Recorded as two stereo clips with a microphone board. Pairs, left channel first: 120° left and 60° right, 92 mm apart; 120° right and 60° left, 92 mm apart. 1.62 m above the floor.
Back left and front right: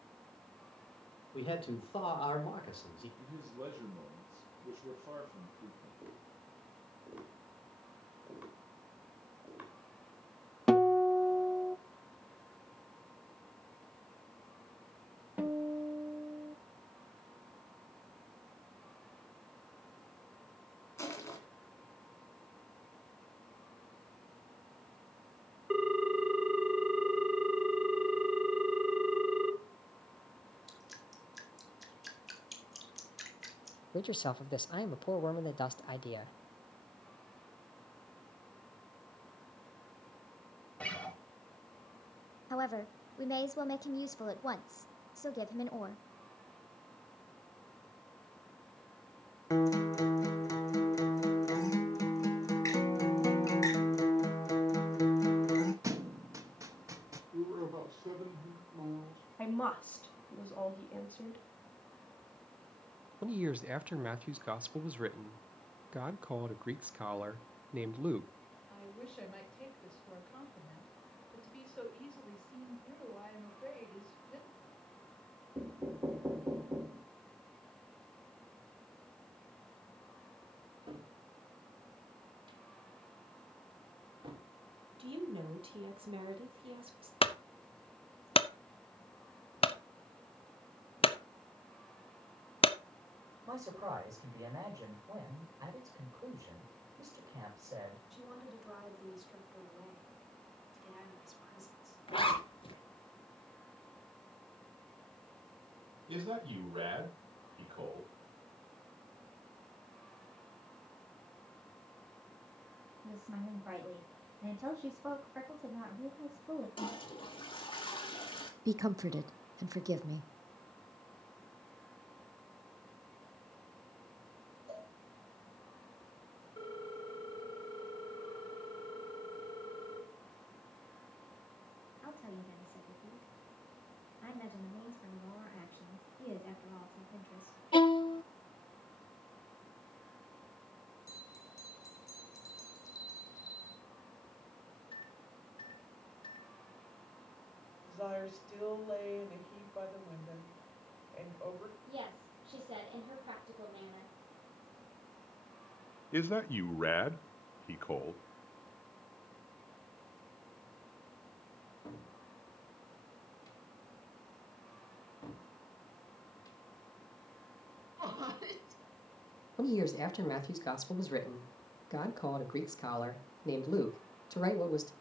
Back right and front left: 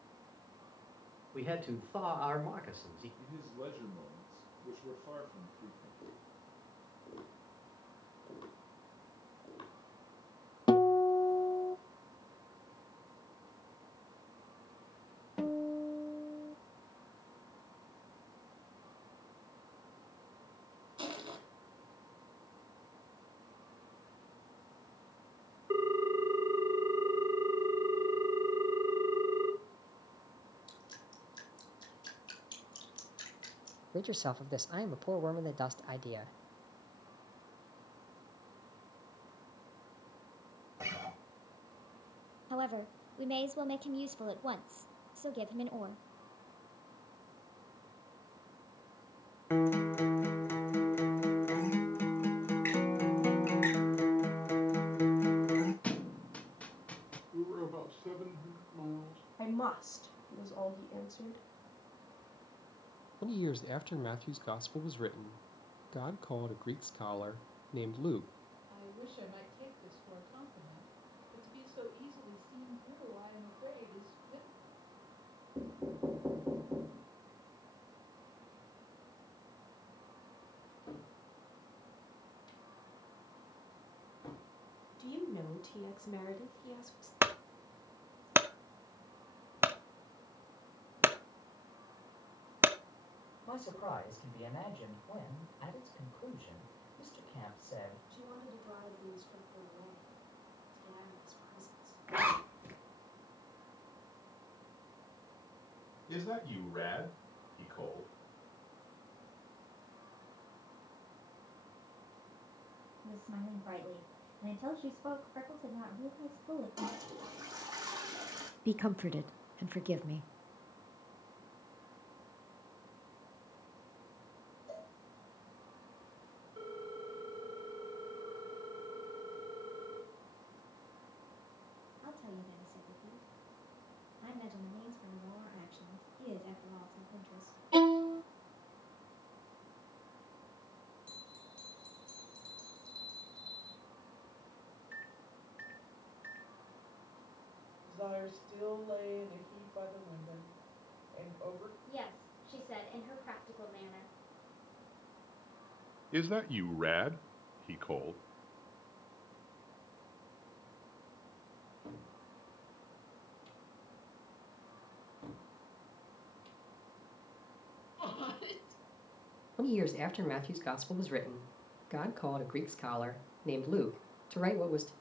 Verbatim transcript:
We had to thaw our moccasins. In his leisure moments, which were far from frequent. Rid yourself of this I am a poor worm in the dust idea. However, we may as well make him useful at once, so give him an oar. We were about seven hundred miles. I must, was all he answered. Twenty years after Matthew's Gospel was written, God called a Greek scholar named Luke. I wish I might take this for a compliment, but to be so easily seen through, I am afraid, is difficult. Do you know T X Meredith? He asked. My surprise can be imagined when, at its conclusion, Mister Camp said, "She wanted to drive the instructor away, to get out of his presence." Is that you, Rad? He called. He was smiling brightly, and until she spoke, Freckles had not realized fully. Be comforted, and forgive me. I'd imagine the main spring of all our actions. He is, after all, self-interest. Desire still lay in a heap by the window, and over... Yes, she said in her practical manner. Is that you, Rad? He called. Twenty years after Matthew's Gospel was written, God called a Greek scholar named Luke to write what was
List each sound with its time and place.
1.3 s a man speaking: 135° left, 2.5 m
3.2 s a man speaking: 5° left, 1.9 m
6.0 s tapping: 130° right, 3.5 m
10.7 s a guitar: 155° right, 0.6 m
15.4 s a guitar: 30° right, 1.1 m
21.0 s crushing: 65° left, 3 m
25.7 s a ringtone: 20° left, 0.7 m
30.7 s dripping: 150° right, 2.5 m
33.9 s a man speaking: 95° left, 0.6 m
40.8 s a guitar: 60° left, 1.6 m
42.5 s a woman speaking: 70° left, 0.6 m
49.5 s a guitar: 175° left, 1.6 m
55.8 s a thud: 55° right, 1.0 m
57.3 s a man speaking: 15° right, 4 m
59.4 s a woman speaking: 165° right, 2.5 m
63.2 s a man speaking: 135° right, 0.7 m
68.7 s a woman speaking: 40° left, 5.5 m
75.5 s knocking: 5° right, 1.6 m
80.6 s a cupboard door: 85° right, 2.5 m
85.0 s a woman speaking: 75° right, 2.5 m
87.2 s a clunk: 125° left, 0.7 m
93.5 s a man speaking: 110° right, 6 m
98.1 s a woman speaking: 30° left, 4.5 m
102.1 s a zipper: 125° left, 4.5 m
106.1 s a man speaking: 80° right, 6 m
113.0 s a woman speaking: 20° left, 2.5 m
116.8 s a toilet flushing: 105° left, 2 m
118.7 s a woman speaking: 10° right, 0.8 m
124.7 s a cowbell: 75° right, 6 m
126.6 s a ringtone: 85° left, 3 m
132.0 s a woman speaking: 50° left, 4 m
137.7 s a violin: 90° left, 0.5 m
141.1 s a bell: 165° left, 2.5 m
144.9 s a microwave: 130° left, 1.2 m
147.9 s a woman speaking: 35° left, 6 m
151.9 s a woman speaking: 50° right, 4 m
156.1 s a man speaking: 110° left, 0.5 m
161.6 s a cupboard door: 75° left, 2.5 m
168.0 s laughter: 105° right, 1.7 m
169.6 s a man speaking: 165° left, 1.8 m